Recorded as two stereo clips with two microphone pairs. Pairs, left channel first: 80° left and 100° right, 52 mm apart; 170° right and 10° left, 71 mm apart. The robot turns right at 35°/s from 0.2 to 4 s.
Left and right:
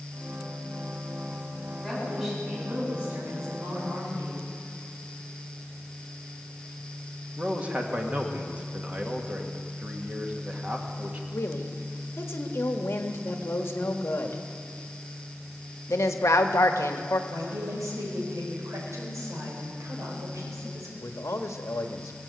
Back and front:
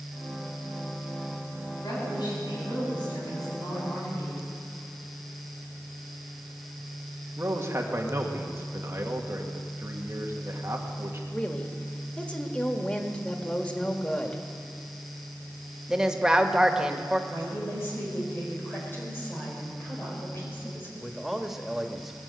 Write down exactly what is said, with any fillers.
Revolution may lose their principal authority. Rose had by no means been idle during the three years and a half which. Really, it's an ill wind that blows no good. Then his brow darkened, for Why do they say we gave you cracked inside and cut off the pieces? With all this elegance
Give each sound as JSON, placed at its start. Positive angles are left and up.
{"t": 1.8, "sound": "a woman speaking", "azimuth_deg": 160, "distance_m": 7.0}
{"t": 7.4, "sound": "a man speaking", "azimuth_deg": -35, "distance_m": 1.8}
{"t": 11.3, "sound": "a woman speaking", "azimuth_deg": 115, "distance_m": 1.5}
{"t": 15.9, "sound": "a woman speaking", "azimuth_deg": 90, "distance_m": 1.2}
{"t": 17.3, "sound": "a woman speaking", "azimuth_deg": -110, "distance_m": 5.0}
{"t": 21.0, "sound": "a man speaking", "azimuth_deg": 95, "distance_m": 1.2}